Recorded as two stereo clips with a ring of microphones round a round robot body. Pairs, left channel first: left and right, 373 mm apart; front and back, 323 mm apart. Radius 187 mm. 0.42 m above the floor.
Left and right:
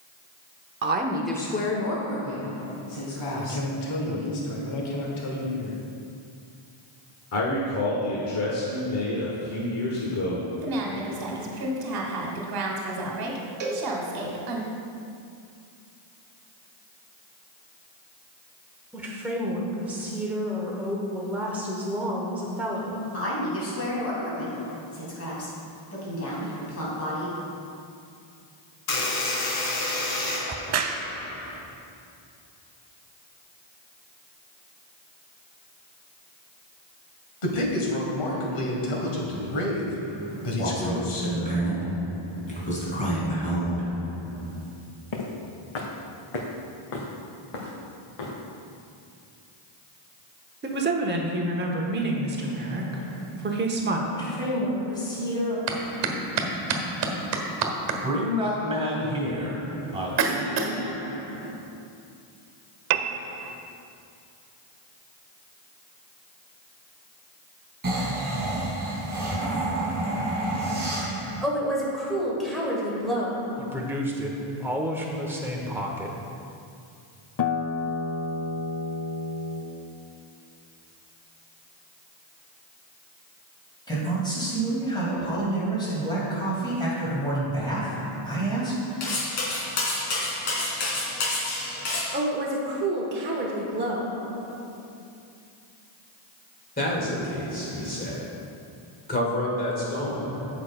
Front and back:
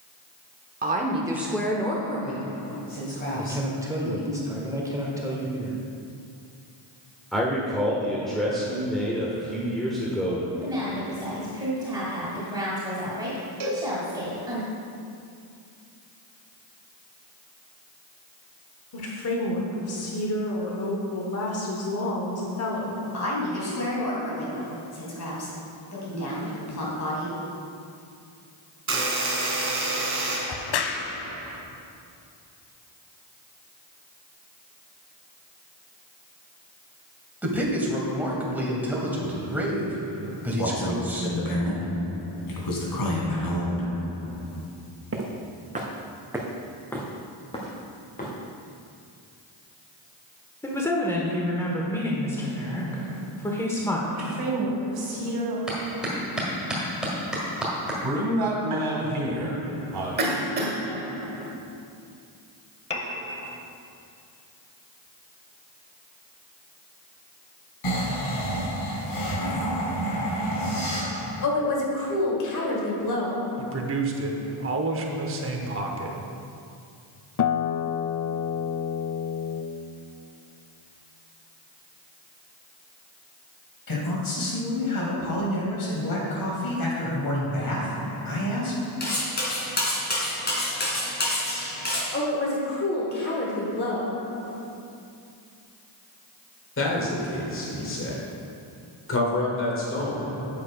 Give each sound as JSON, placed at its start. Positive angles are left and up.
{"t": 0.8, "sound": "a woman speaking", "azimuth_deg": -130, "distance_m": 0.9}
{"t": 3.4, "sound": "a man speaking", "azimuth_deg": 105, "distance_m": 1.5}
{"t": 7.3, "sound": "a man speaking", "azimuth_deg": 90, "distance_m": 1.4}
{"t": 10.5, "sound": "a woman speaking", "azimuth_deg": -105, "distance_m": 1.5}
{"t": 13.6, "sound": "a cowbell", "azimuth_deg": -145, "distance_m": 1.7}
{"t": 18.9, "sound": "a woman speaking", "azimuth_deg": -5, "distance_m": 0.9}
{"t": 23.1, "sound": "a woman speaking", "azimuth_deg": 35, "distance_m": 3.5}
{"t": 28.9, "sound": "a buzzer", "azimuth_deg": 125, "distance_m": 3.0}
{"t": 30.5, "sound": "a crack", "azimuth_deg": -35, "distance_m": 0.6}
{"t": 37.4, "sound": "a man speaking", "azimuth_deg": 95, "distance_m": 2.5}
{"t": 40.6, "sound": "a man speaking", "azimuth_deg": 20, "distance_m": 3.0}
{"t": 45.1, "sound": "footsteps", "azimuth_deg": 130, "distance_m": 1.9}
{"t": 50.6, "sound": "a woman speaking", "azimuth_deg": -70, "distance_m": 1.0}
{"t": 54.1, "sound": "a woman speaking", "azimuth_deg": 170, "distance_m": 2.0}
{"t": 55.7, "sound": "a clap", "azimuth_deg": -90, "distance_m": 1.3}
{"t": 58.0, "sound": "a man speaking", "azimuth_deg": -165, "distance_m": 2.5}
{"t": 60.2, "sound": "a cough", "azimuth_deg": -120, "distance_m": 1.3}
{"t": 62.9, "sound": "a piano", "azimuth_deg": -75, "distance_m": 0.6}
{"t": 67.8, "sound": "snoring", "azimuth_deg": -25, "distance_m": 3.0}
{"t": 71.4, "sound": "a woman speaking", "azimuth_deg": 0, "distance_m": 1.8}
{"t": 73.6, "sound": "a man speaking", "azimuth_deg": -170, "distance_m": 0.9}
{"t": 77.4, "sound": "a guitar", "azimuth_deg": 40, "distance_m": 0.7}
{"t": 83.9, "sound": "a man speaking", "azimuth_deg": 10, "distance_m": 3.0}
{"t": 89.0, "sound": "cutlery clinking", "azimuth_deg": 60, "distance_m": 2.5}
{"t": 92.1, "sound": "a woman speaking", "azimuth_deg": -45, "distance_m": 1.0}
{"t": 96.8, "sound": "a man speaking", "azimuth_deg": 30, "distance_m": 1.8}